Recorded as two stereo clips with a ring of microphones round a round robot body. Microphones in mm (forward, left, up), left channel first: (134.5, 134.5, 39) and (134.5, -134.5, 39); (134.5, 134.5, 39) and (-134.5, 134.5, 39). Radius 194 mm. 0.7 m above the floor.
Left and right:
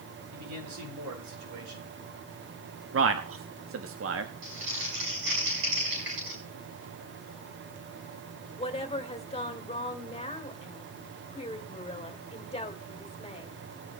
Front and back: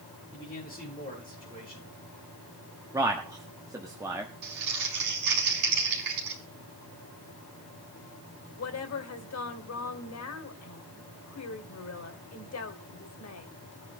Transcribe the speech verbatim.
he began to see more of the situation. Right, said the squire. Whatever has gone wrong now, Anne? Queried Marilla, in doubt and dismay.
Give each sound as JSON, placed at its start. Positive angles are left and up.
{"t": 0.3, "sound": "a man speaking", "azimuth_deg": -80, "distance_m": 9.0}
{"t": 2.9, "sound": "a man speaking", "azimuth_deg": -105, "distance_m": 1.1}
{"t": 4.4, "sound": "crumpling", "azimuth_deg": -150, "distance_m": 4.5}
{"t": 8.6, "sound": "a woman speaking", "azimuth_deg": 20, "distance_m": 2.5}